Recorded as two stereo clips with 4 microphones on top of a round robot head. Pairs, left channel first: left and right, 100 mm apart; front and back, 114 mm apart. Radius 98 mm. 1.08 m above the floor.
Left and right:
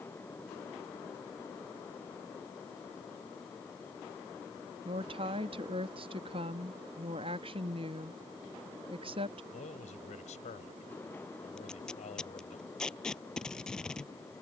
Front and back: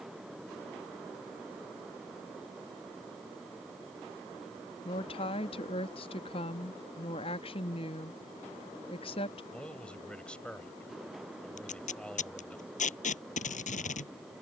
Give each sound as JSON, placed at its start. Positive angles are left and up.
{"t": 4.8, "sound": "a woman speaking", "azimuth_deg": -50}
{"t": 9.5, "sound": "a man speaking", "azimuth_deg": 80}
{"t": 11.6, "sound": "tape being pulled", "azimuth_deg": 5}